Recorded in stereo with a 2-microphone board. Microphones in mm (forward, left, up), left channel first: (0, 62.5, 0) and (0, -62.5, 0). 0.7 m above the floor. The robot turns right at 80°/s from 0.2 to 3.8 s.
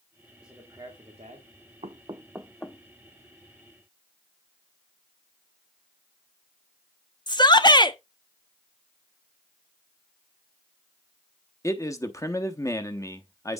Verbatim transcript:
Is it a prayer for the dead? Stop it! It is the primitive man in me. I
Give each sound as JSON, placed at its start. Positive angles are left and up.
{"t": 0.4, "sound": "a man speaking", "azimuth_deg": -175, "distance_m": 1.9}
{"t": 1.8, "sound": "knocking", "side_deg": -55, "distance_m": 0.9}
{"t": 7.3, "sound": "a shout", "side_deg": 35, "distance_m": 1.1}
{"t": 11.6, "sound": "a man speaking", "side_deg": 25, "distance_m": 1.1}